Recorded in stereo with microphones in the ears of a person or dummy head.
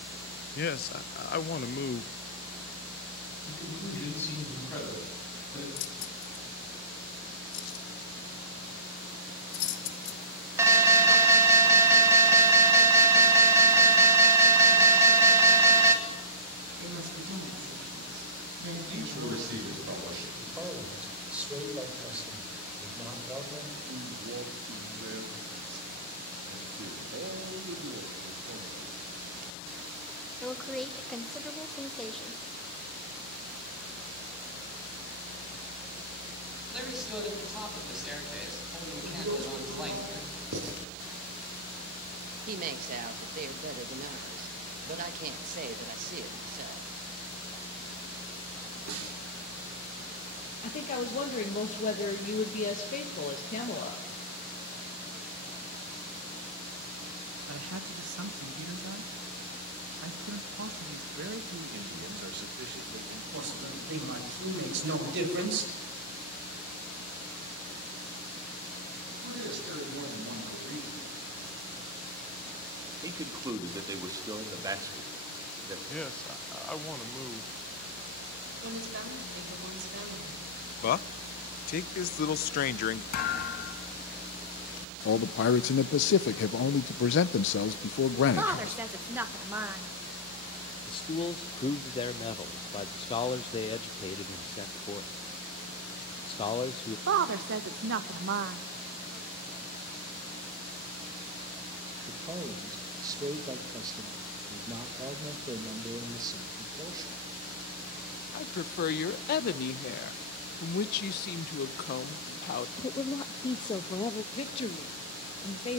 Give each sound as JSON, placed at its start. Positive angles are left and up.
{"t": 0.6, "sound": "a man speaking", "side_deg": 45, "distance_m": 0.6}
{"t": 3.4, "sound": "a man speaking", "side_deg": 10, "distance_m": 10.0}
{"t": 5.8, "sound": "keys jangling", "side_deg": 75, "distance_m": 4.0}
{"t": 10.6, "sound": "an alarm", "side_deg": -15, "distance_m": 3.0}
{"t": 16.8, "sound": "a woman speaking", "side_deg": -65, "distance_m": 9.0}
{"t": 18.9, "sound": "a man speaking", "side_deg": -65, "distance_m": 5.0}
{"t": 20.4, "sound": "a man speaking", "side_deg": -5, "distance_m": 6.0}
{"t": 23.9, "sound": "a man speaking", "side_deg": -65, "distance_m": 2.5}
{"t": 30.4, "sound": "a woman speaking", "side_deg": 5, "distance_m": 1.3}
{"t": 36.7, "sound": "a man speaking", "side_deg": -5, "distance_m": 7.5}
{"t": 39.0, "sound": "a woman speaking", "side_deg": -65, "distance_m": 6.0}
{"t": 40.5, "sound": "writing", "side_deg": -65, "distance_m": 6.0}
{"t": 42.5, "sound": "a woman speaking", "side_deg": -50, "distance_m": 1.8}
{"t": 48.9, "sound": "a snare drum", "side_deg": -75, "distance_m": 2.5}
{"t": 50.6, "sound": "a woman speaking", "side_deg": 40, "distance_m": 1.9}
{"t": 57.5, "sound": "a man speaking", "side_deg": -85, "distance_m": 1.6}
{"t": 61.1, "sound": "a man speaking", "side_deg": -55, "distance_m": 1.7}
{"t": 63.3, "sound": "a man speaking", "side_deg": -65, "distance_m": 7.0}
{"t": 69.2, "sound": "a man speaking", "side_deg": -60, "distance_m": 9.0}
{"t": 73.0, "sound": "a man speaking", "side_deg": -20, "distance_m": 1.9}
{"t": 75.9, "sound": "a man speaking", "side_deg": 5, "distance_m": 1.1}
{"t": 78.6, "sound": "a woman speaking", "side_deg": -65, "distance_m": 5.0}
{"t": 80.8, "sound": "a man speaking", "side_deg": 50, "distance_m": 0.7}
{"t": 83.1, "sound": "a thud", "side_deg": 50, "distance_m": 4.0}
{"t": 85.0, "sound": "a man speaking", "side_deg": 65, "distance_m": 0.6}
{"t": 88.4, "sound": "a woman speaking", "side_deg": -10, "distance_m": 1.8}
{"t": 90.9, "sound": "a man speaking", "side_deg": 25, "distance_m": 0.5}
{"t": 97.1, "sound": "a woman speaking", "side_deg": -65, "distance_m": 1.0}
{"t": 102.1, "sound": "a man speaking", "side_deg": -20, "distance_m": 1.5}
{"t": 108.3, "sound": "a woman speaking", "side_deg": 55, "distance_m": 0.8}
{"t": 112.8, "sound": "a woman speaking", "side_deg": 25, "distance_m": 0.6}
{"t": 114.3, "sound": "a woman speaking", "side_deg": 30, "distance_m": 1.4}